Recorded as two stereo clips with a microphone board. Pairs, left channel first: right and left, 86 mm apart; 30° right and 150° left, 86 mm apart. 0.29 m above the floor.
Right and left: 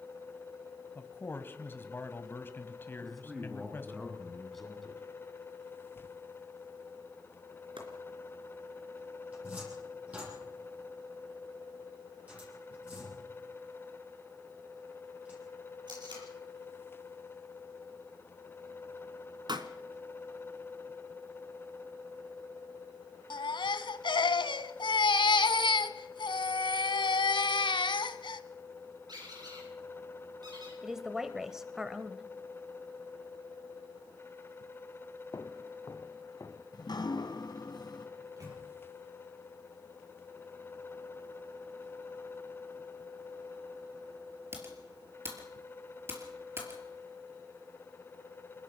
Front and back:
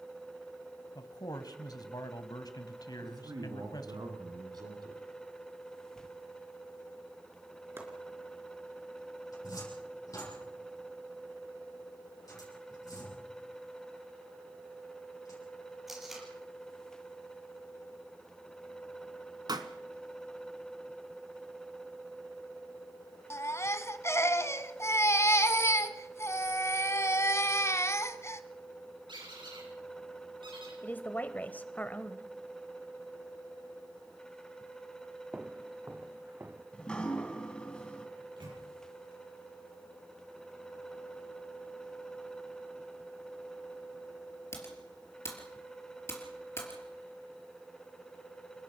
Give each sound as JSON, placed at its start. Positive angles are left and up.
{"t": 0.9, "sound": "a man speaking", "azimuth_deg": -35, "distance_m": 1.7}
{"t": 3.0, "sound": "a man speaking", "azimuth_deg": 180, "distance_m": 8.5}
{"t": 6.0, "sound": "writing", "azimuth_deg": -75, "distance_m": 2.0}
{"t": 7.8, "sound": "chopping", "azimuth_deg": 90, "distance_m": 3.5}
{"t": 9.3, "sound": "a cupboard door", "azimuth_deg": 15, "distance_m": 9.0}
{"t": 15.9, "sound": "tape being pulled", "azimuth_deg": 65, "distance_m": 7.5}
{"t": 19.5, "sound": "a pop", "azimuth_deg": 115, "distance_m": 1.5}
{"t": 23.3, "sound": "a baby crying", "azimuth_deg": -85, "distance_m": 1.1}
{"t": 29.1, "sound": "a squeak", "azimuth_deg": 125, "distance_m": 8.0}
{"t": 30.8, "sound": "a woman speaking", "azimuth_deg": 15, "distance_m": 1.1}
{"t": 35.3, "sound": "footsteps", "azimuth_deg": -135, "distance_m": 1.0}
{"t": 36.7, "sound": "dripping", "azimuth_deg": -105, "distance_m": 2.5}
{"t": 38.2, "sound": "a microwave", "azimuth_deg": 135, "distance_m": 8.0}
{"t": 44.5, "sound": "typing on a keyboard", "azimuth_deg": 30, "distance_m": 4.0}